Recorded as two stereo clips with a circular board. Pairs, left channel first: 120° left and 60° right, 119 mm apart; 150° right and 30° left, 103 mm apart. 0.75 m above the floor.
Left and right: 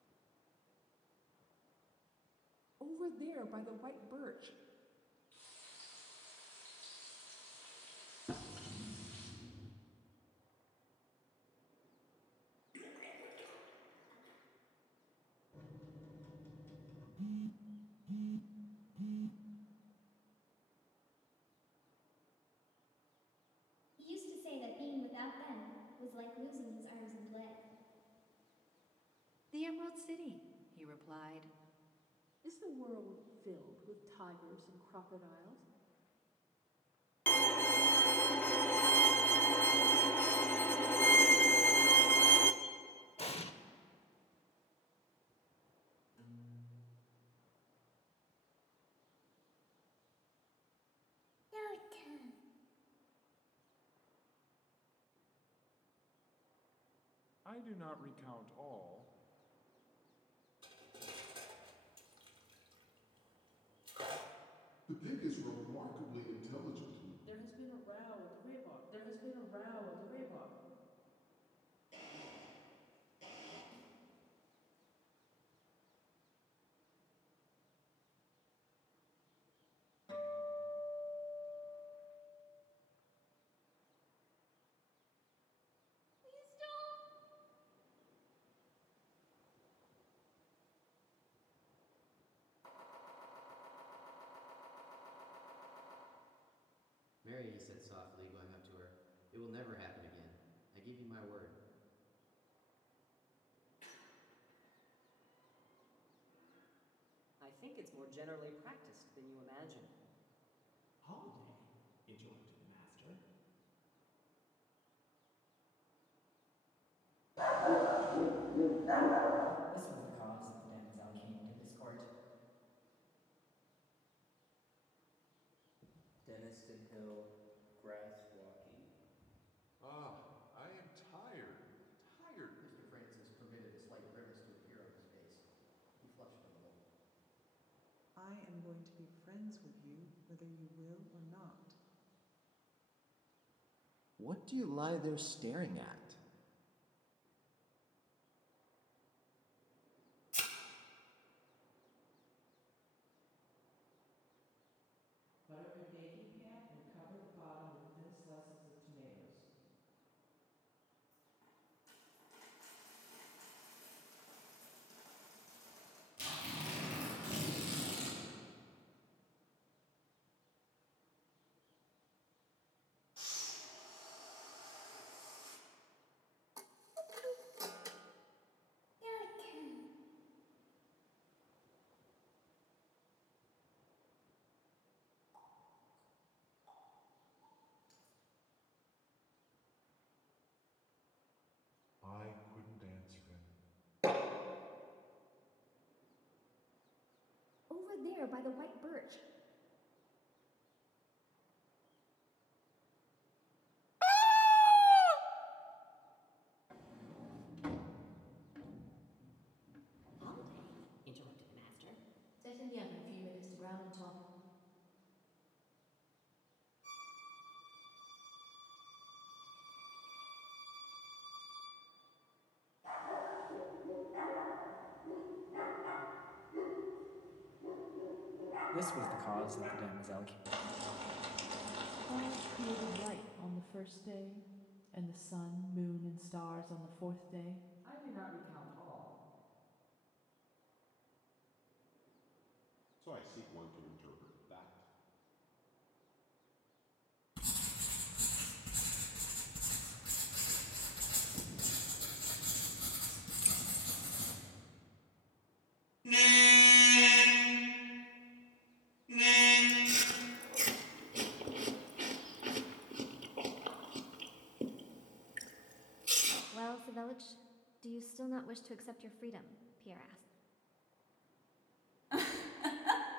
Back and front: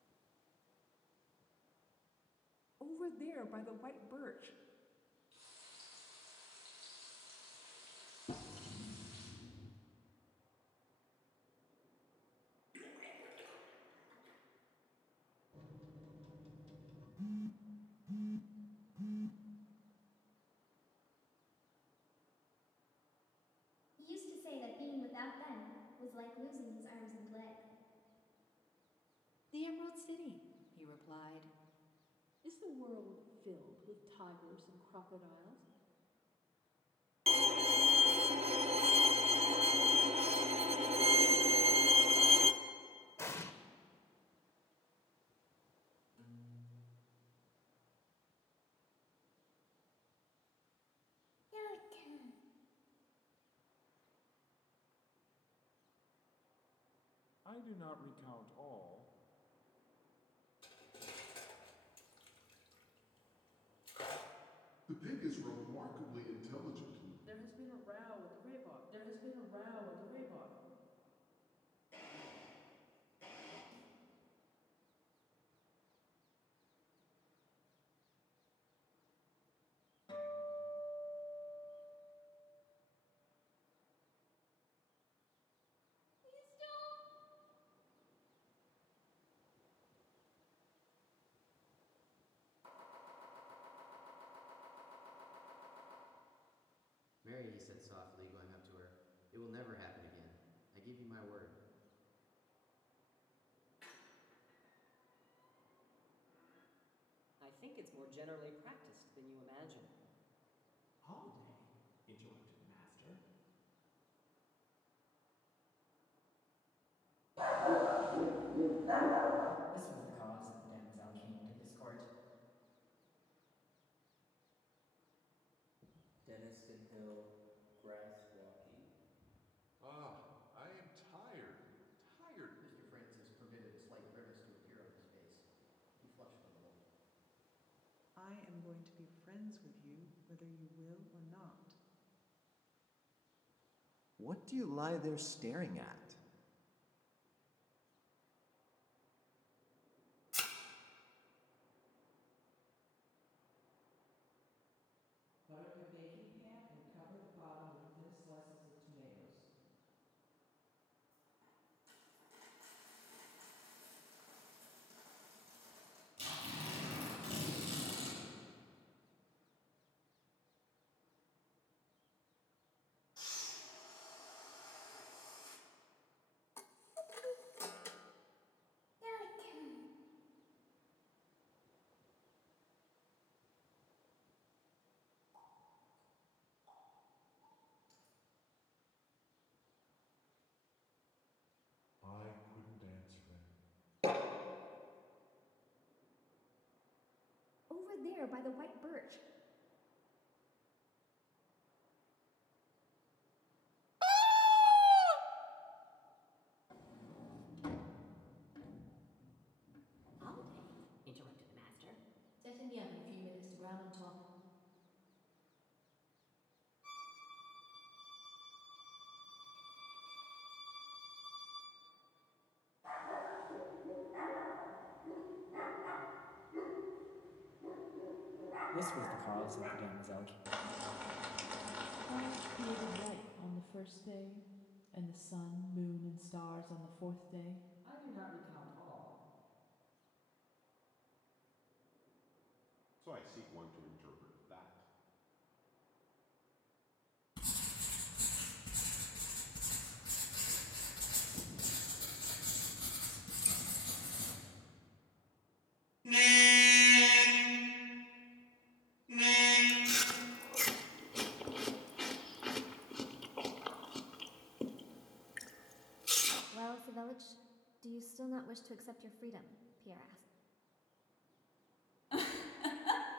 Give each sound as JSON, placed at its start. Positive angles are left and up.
{"t": 2.8, "sound": "a woman speaking", "azimuth_deg": -90, "distance_m": 1.0}
{"t": 5.3, "sound": "frying", "azimuth_deg": 45, "distance_m": 7.0}
{"t": 8.3, "sound": "a drawer", "azimuth_deg": -145, "distance_m": 3.0}
{"t": 12.7, "sound": "a splash", "azimuth_deg": 65, "distance_m": 4.0}
{"t": 15.5, "sound": "a microwave", "azimuth_deg": 50, "distance_m": 2.0}
{"t": 17.2, "sound": "a phone buzzing", "azimuth_deg": -30, "distance_m": 0.6}
{"t": 24.0, "sound": "a woman speaking", "azimuth_deg": 150, "distance_m": 5.0}
{"t": 29.5, "sound": "a woman speaking", "azimuth_deg": -145, "distance_m": 1.1}
{"t": 32.4, "sound": "a woman speaking", "azimuth_deg": 0, "distance_m": 1.3}
{"t": 37.3, "sound": "a violin", "azimuth_deg": 45, "distance_m": 0.6}
{"t": 43.2, "sound": "an explosion", "azimuth_deg": 150, "distance_m": 0.7}
{"t": 46.2, "sound": "a guitar", "azimuth_deg": 55, "distance_m": 3.0}
{"t": 51.5, "sound": "a child speaking", "azimuth_deg": -150, "distance_m": 1.1}
{"t": 57.5, "sound": "a man speaking", "azimuth_deg": -155, "distance_m": 0.8}
{"t": 60.6, "sound": "cutlery clinking", "azimuth_deg": -110, "distance_m": 1.0}
{"t": 64.9, "sound": "a man speaking", "azimuth_deg": 85, "distance_m": 6.0}
{"t": 67.3, "sound": "a woman speaking", "azimuth_deg": 100, "distance_m": 1.9}
{"t": 68.9, "sound": "a woman speaking", "azimuth_deg": 55, "distance_m": 4.0}
{"t": 71.9, "sound": "a blender", "azimuth_deg": 140, "distance_m": 6.0}
{"t": 73.7, "sound": "a snare drum", "azimuth_deg": 40, "distance_m": 6.5}
{"t": 80.1, "sound": "a guitar", "azimuth_deg": 170, "distance_m": 3.0}
{"t": 86.2, "sound": "crying", "azimuth_deg": -145, "distance_m": 1.6}
{"t": 92.6, "sound": "chopping", "azimuth_deg": 60, "distance_m": 7.0}
{"t": 97.2, "sound": "a man speaking", "azimuth_deg": -15, "distance_m": 1.9}
{"t": 103.8, "sound": "a squeak", "azimuth_deg": 120, "distance_m": 5.5}
{"t": 107.4, "sound": "a man speaking", "azimuth_deg": 0, "distance_m": 1.4}
{"t": 111.0, "sound": "a woman speaking", "azimuth_deg": 150, "distance_m": 5.0}
{"t": 117.4, "sound": "a dog barking", "azimuth_deg": 60, "distance_m": 3.0}
{"t": 119.7, "sound": "a man speaking", "azimuth_deg": 160, "distance_m": 5.0}
{"t": 125.8, "sound": "footsteps", "azimuth_deg": 75, "distance_m": 2.5}
{"t": 129.8, "sound": "a man speaking", "azimuth_deg": 65, "distance_m": 2.0}
{"t": 132.6, "sound": "a man speaking", "azimuth_deg": 60, "distance_m": 3.5}
{"t": 138.2, "sound": "a woman speaking", "azimuth_deg": -35, "distance_m": 1.2}
{"t": 144.2, "sound": "a man speaking", "azimuth_deg": -25, "distance_m": 0.7}
{"t": 150.3, "sound": "a thud", "azimuth_deg": 120, "distance_m": 1.6}
{"t": 155.5, "sound": "a woman speaking", "azimuth_deg": 10, "distance_m": 7.0}
{"t": 161.1, "sound": "a dropped coin", "azimuth_deg": 55, "distance_m": 6.0}
{"t": 166.2, "sound": "tearing paper", "azimuth_deg": 20, "distance_m": 6.5}
{"t": 173.2, "sound": "breathing", "azimuth_deg": 165, "distance_m": 5.0}
{"t": 176.6, "sound": "a chime", "azimuth_deg": -100, "distance_m": 0.6}
{"t": 179.0, "sound": "a child speaking", "azimuth_deg": 95, "distance_m": 3.0}
{"t": 185.3, "sound": "a running tap", "azimuth_deg": 25, "distance_m": 7.0}
{"t": 192.0, "sound": "a man speaking", "azimuth_deg": -160, "distance_m": 2.5}
{"t": 194.0, "sound": "hammering", "azimuth_deg": 5, "distance_m": 4.0}
{"t": 197.7, "sound": "a woman speaking", "azimuth_deg": -15, "distance_m": 1.1}
{"t": 204.0, "sound": "a scream", "azimuth_deg": 45, "distance_m": 0.6}
{"t": 206.7, "sound": "a sliding door", "azimuth_deg": -140, "distance_m": 1.4}
{"t": 210.2, "sound": "a woman speaking", "azimuth_deg": 100, "distance_m": 1.9}
{"t": 212.4, "sound": "a woman speaking", "azimuth_deg": 55, "distance_m": 3.0}
{"t": 216.8, "sound": "a violin", "azimuth_deg": 110, "distance_m": 3.5}
{"t": 222.8, "sound": "a dog barking", "azimuth_deg": 100, "distance_m": 5.0}
{"t": 228.7, "sound": "a man speaking", "azimuth_deg": -155, "distance_m": 1.4}
{"t": 230.4, "sound": "frying", "azimuth_deg": -40, "distance_m": 1.1}
{"t": 232.1, "sound": "a woman speaking", "azimuth_deg": -165, "distance_m": 0.8}
{"t": 237.8, "sound": "a man speaking", "azimuth_deg": 10, "distance_m": 7.5}
{"t": 243.0, "sound": "a man speaking", "azimuth_deg": 95, "distance_m": 1.2}
{"t": 247.4, "sound": "writing", "azimuth_deg": 165, "distance_m": 3.5}
{"t": 253.4, "sound": "keys jangling", "azimuth_deg": 155, "distance_m": 0.5}
{"t": 256.1, "sound": "a car horn", "azimuth_deg": 70, "distance_m": 6.0}
{"t": 259.7, "sound": "chewing", "azimuth_deg": -60, "distance_m": 0.9}
{"t": 266.5, "sound": "a woman speaking", "azimuth_deg": 40, "distance_m": 0.7}
{"t": 272.1, "sound": "a giggle", "azimuth_deg": -125, "distance_m": 1.6}